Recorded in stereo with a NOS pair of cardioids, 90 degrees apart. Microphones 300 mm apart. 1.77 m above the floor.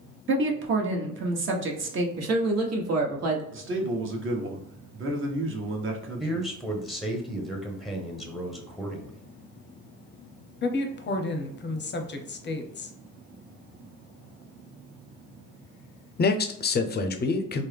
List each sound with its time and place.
0.3 s a woman speaking: 40° right, 1.0 m
2.2 s a man speaking: 55° right, 1.1 m
3.5 s a man speaking: 40° right, 1.1 m
6.2 s a man speaking: straight ahead, 0.8 m
10.6 s a woman speaking: 35° left, 0.7 m
16.2 s a man speaking: 30° left, 0.6 m